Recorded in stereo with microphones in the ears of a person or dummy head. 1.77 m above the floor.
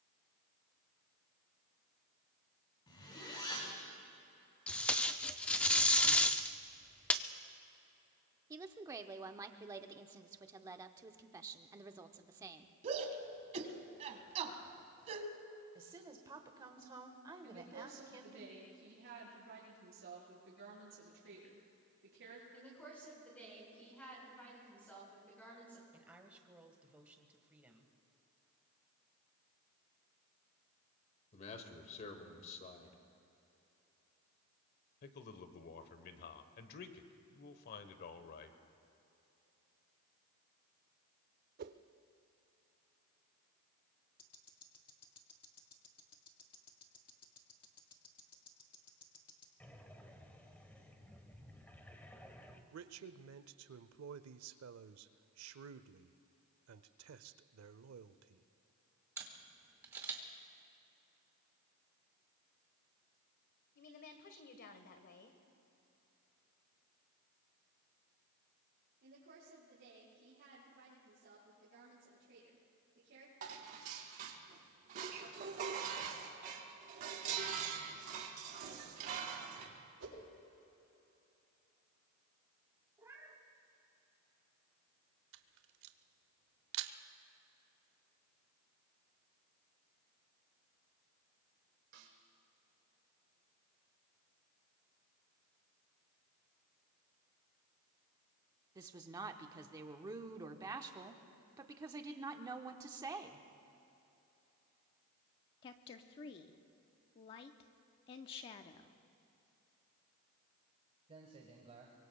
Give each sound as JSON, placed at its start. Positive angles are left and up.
{"t": 2.9, "sound": "a zipper", "side_deg": 20, "distance_m": 3.5}
{"t": 4.7, "sound": "tape being pulled", "side_deg": 5, "distance_m": 0.5}
{"t": 8.5, "sound": "a woman speaking", "side_deg": -20, "distance_m": 0.8}
{"t": 12.8, "sound": "a shout", "side_deg": -35, "distance_m": 1.9}
{"t": 15.8, "sound": "a woman speaking", "side_deg": -20, "distance_m": 1.4}
{"t": 17.4, "sound": "a woman speaking", "side_deg": -60, "distance_m": 4.5}
{"t": 22.5, "sound": "a woman speaking", "side_deg": 5, "distance_m": 5.5}
{"t": 25.9, "sound": "a woman speaking", "side_deg": -10, "distance_m": 1.6}
{"t": 31.3, "sound": "a man speaking", "side_deg": 40, "distance_m": 1.8}
{"t": 35.0, "sound": "a man speaking", "side_deg": 55, "distance_m": 1.2}
{"t": 41.6, "sound": "a whoosh", "side_deg": -50, "distance_m": 0.6}
{"t": 44.2, "sound": "ticking", "side_deg": 25, "distance_m": 0.8}
{"t": 49.6, "sound": "breathing", "side_deg": 5, "distance_m": 1.3}
{"t": 52.7, "sound": "a man speaking", "side_deg": -75, "distance_m": 0.7}
{"t": 59.2, "sound": "a camera shutter", "side_deg": -15, "distance_m": 1.8}
{"t": 63.8, "sound": "a woman speaking", "side_deg": 50, "distance_m": 1.4}
{"t": 69.0, "sound": "a woman speaking", "side_deg": -60, "distance_m": 5.0}
{"t": 73.4, "sound": "dishes clattering", "side_deg": -40, "distance_m": 1.2}
{"t": 80.0, "sound": "a whoosh", "side_deg": -75, "distance_m": 6.5}
{"t": 83.0, "sound": "a cat meowing", "side_deg": -15, "distance_m": 1.2}
{"t": 85.3, "sound": "a camera shutter", "side_deg": -70, "distance_m": 0.9}
{"t": 91.9, "sound": "a snare drum", "side_deg": -55, "distance_m": 2.0}
{"t": 98.8, "sound": "a woman speaking", "side_deg": -20, "distance_m": 1.0}
{"t": 105.6, "sound": "a woman speaking", "side_deg": 30, "distance_m": 0.7}
{"t": 111.1, "sound": "a man speaking", "side_deg": -35, "distance_m": 1.4}